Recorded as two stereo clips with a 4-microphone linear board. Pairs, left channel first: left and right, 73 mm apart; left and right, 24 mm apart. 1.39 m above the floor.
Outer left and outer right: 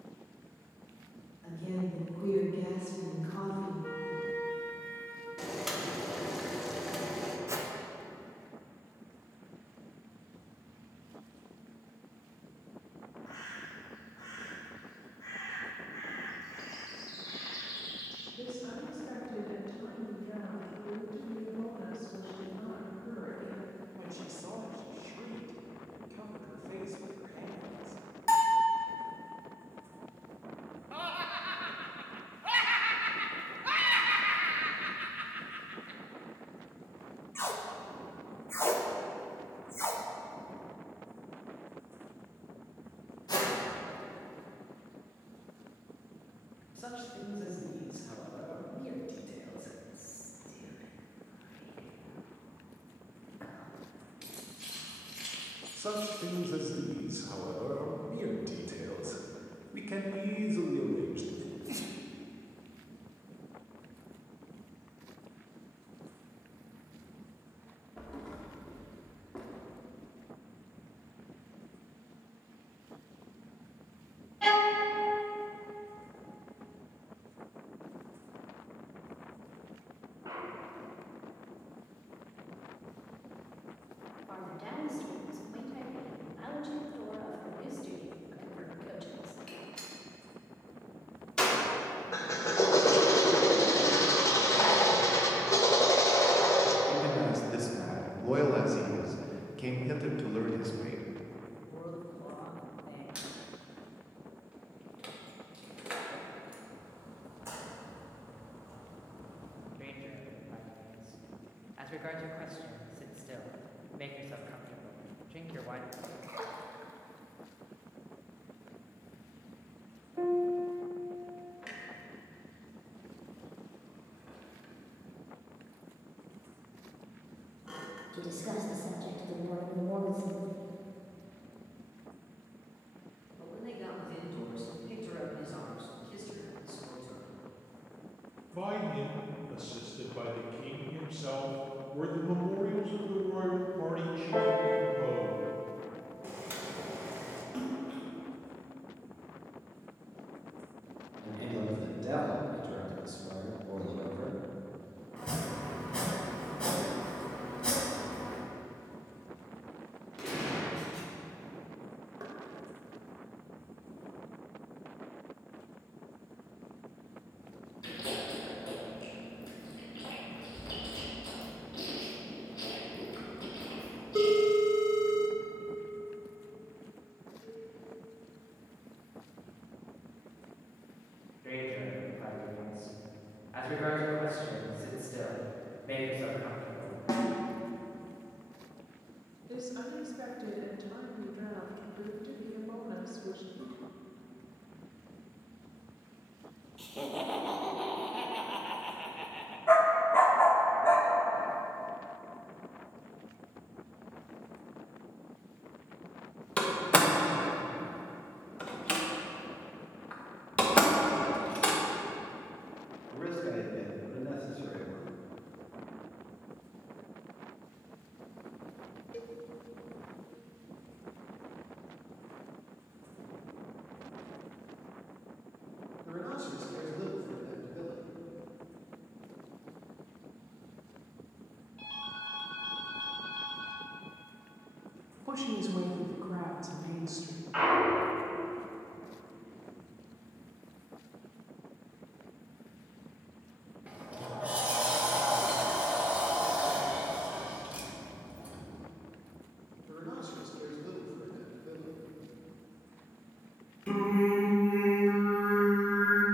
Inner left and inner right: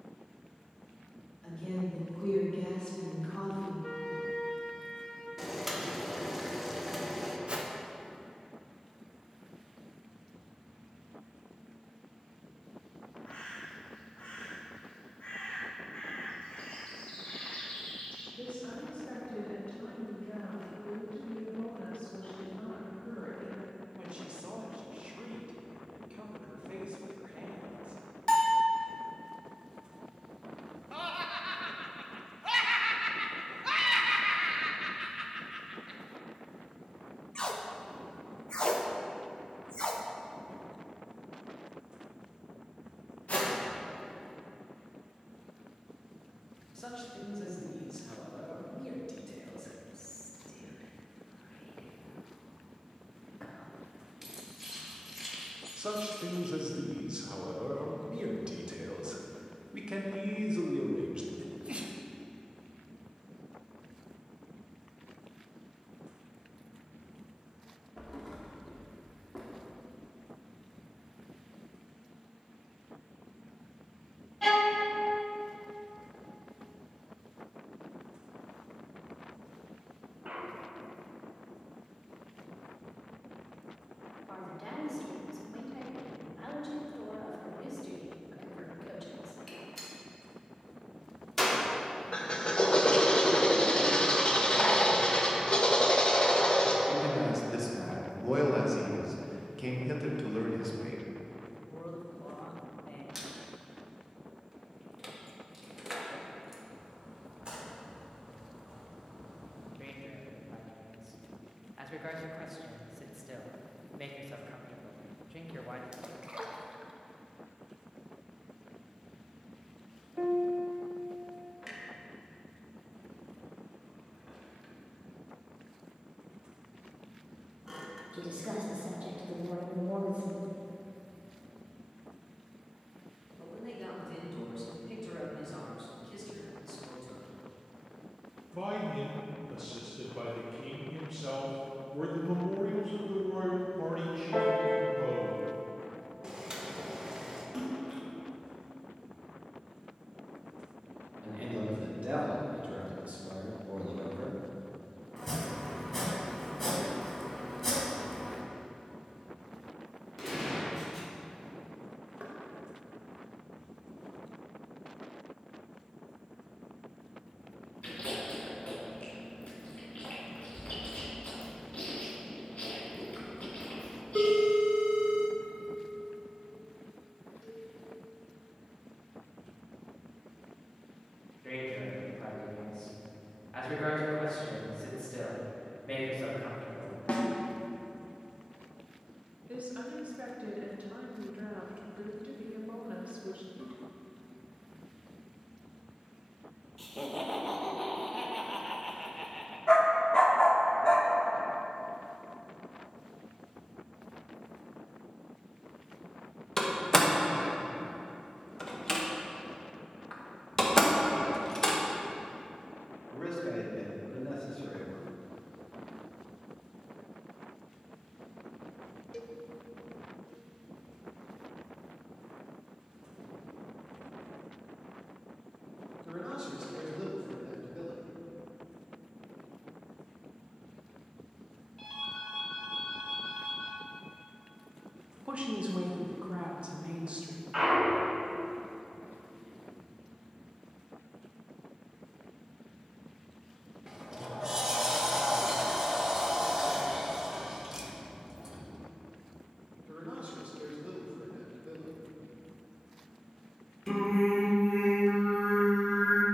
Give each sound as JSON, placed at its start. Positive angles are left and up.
{"t": 1.4, "sound": "a woman speaking", "side_deg": 40, "distance_m": 2.0}
{"t": 3.8, "sound": "a flute", "side_deg": 25, "distance_m": 1.2}
{"t": 5.4, "sound": "boiling", "side_deg": -5, "distance_m": 0.9}
{"t": 7.5, "sound": "a whoosh", "side_deg": -45, "distance_m": 0.9}
{"t": 13.3, "sound": "a bird", "side_deg": 65, "distance_m": 1.5}
{"t": 18.4, "sound": "a woman speaking", "side_deg": 80, "distance_m": 2.0}
{"t": 23.9, "sound": "a woman speaking", "side_deg": -50, "distance_m": 1.3}
{"t": 28.3, "sound": "a bell", "side_deg": 45, "distance_m": 1.2}
{"t": 30.9, "sound": "laughter", "side_deg": -25, "distance_m": 0.7}
{"t": 37.4, "sound": "tape being pulled", "side_deg": 35, "distance_m": 0.6}
{"t": 43.3, "sound": "a whoosh", "side_deg": 75, "distance_m": 1.6}
{"t": 46.8, "sound": "a man speaking", "side_deg": 20, "distance_m": 1.7}
{"t": 49.9, "sound": "whispering", "side_deg": 25, "distance_m": 0.5}
{"t": 54.2, "sound": "keys jangling", "side_deg": -10, "distance_m": 2.5}
{"t": 55.8, "sound": "a man speaking", "side_deg": -35, "distance_m": 0.9}
{"t": 61.4, "sound": "a sneeze", "side_deg": -50, "distance_m": 0.8}
{"t": 68.0, "sound": "a thud", "side_deg": 10, "distance_m": 1.2}
{"t": 74.4, "sound": "a violin", "side_deg": 10, "distance_m": 1.1}
{"t": 80.2, "sound": "a clunk", "side_deg": -65, "distance_m": 0.7}
{"t": 84.3, "sound": "a woman speaking", "side_deg": -5, "distance_m": 2.5}
{"t": 89.5, "sound": "a gunshot", "side_deg": 15, "distance_m": 1.6}
{"t": 92.1, "sound": "a drill", "side_deg": 45, "distance_m": 0.7}
{"t": 96.9, "sound": "a man speaking", "side_deg": 0, "distance_m": 1.3}
{"t": 101.7, "sound": "a man speaking", "side_deg": 70, "distance_m": 1.0}
{"t": 103.2, "sound": "a squeak", "side_deg": -15, "distance_m": 1.2}
{"t": 106.7, "sound": "a splash", "side_deg": -40, "distance_m": 2.5}
{"t": 109.8, "sound": "a man speaking", "side_deg": -15, "distance_m": 0.9}
{"t": 115.9, "sound": "a splash", "side_deg": -40, "distance_m": 0.7}
{"t": 120.2, "sound": "a piano", "side_deg": -45, "distance_m": 0.5}
{"t": 121.6, "sound": "a clunk", "side_deg": -10, "distance_m": 1.1}
{"t": 128.1, "sound": "a woman speaking", "side_deg": -70, "distance_m": 1.8}
{"t": 133.4, "sound": "a man speaking", "side_deg": 15, "distance_m": 2.5}
{"t": 138.5, "sound": "a man speaking", "side_deg": -10, "distance_m": 0.8}
{"t": 144.3, "sound": "a piano", "side_deg": 50, "distance_m": 3.0}
{"t": 146.2, "sound": "boiling", "side_deg": -35, "distance_m": 1.1}
{"t": 147.5, "sound": "a splash", "side_deg": -15, "distance_m": 1.4}
{"t": 151.2, "sound": "a man speaking", "side_deg": -75, "distance_m": 1.7}
{"t": 155.2, "sound": "chopping", "side_deg": 15, "distance_m": 1.8}
{"t": 160.2, "sound": "a gunshot", "side_deg": 5, "distance_m": 2.5}
{"t": 162.2, "sound": "knocking", "side_deg": -70, "distance_m": 1.0}
{"t": 167.8, "sound": "chewing", "side_deg": 85, "distance_m": 2.5}
{"t": 174.2, "sound": "a phone ringing", "side_deg": -50, "distance_m": 0.8}
{"t": 177.4, "sound": "a cowbell", "side_deg": -5, "distance_m": 1.6}
{"t": 181.4, "sound": "a man speaking", "side_deg": 30, "distance_m": 3.0}
{"t": 187.1, "sound": "a snare drum", "side_deg": 60, "distance_m": 1.0}
{"t": 189.5, "sound": "a woman speaking", "side_deg": -80, "distance_m": 1.2}
{"t": 193.6, "sound": "a toilet flushing", "side_deg": -75, "distance_m": 1.1}
{"t": 196.8, "sound": "laughter", "side_deg": 5, "distance_m": 1.1}
{"t": 199.7, "sound": "a dog barking", "side_deg": 35, "distance_m": 1.0}
{"t": 206.6, "sound": "a door slam", "side_deg": 20, "distance_m": 1.1}
{"t": 213.1, "sound": "a man speaking", "side_deg": 20, "distance_m": 1.6}
{"t": 219.1, "sound": "a cowbell", "side_deg": 25, "distance_m": 0.5}
{"t": 226.1, "sound": "a man speaking", "side_deg": -45, "distance_m": 2.0}
{"t": 231.8, "sound": "a ringtone", "side_deg": 20, "distance_m": 2.0}
{"t": 235.2, "sound": "a woman speaking", "side_deg": -55, "distance_m": 1.0}
{"t": 237.5, "sound": "a clunk", "side_deg": -10, "distance_m": 3.0}
{"t": 243.9, "sound": "a sliding door", "side_deg": -20, "distance_m": 0.8}
{"t": 249.9, "sound": "a man speaking", "side_deg": -75, "distance_m": 1.4}
{"t": 253.9, "sound": "singing", "side_deg": 20, "distance_m": 1.3}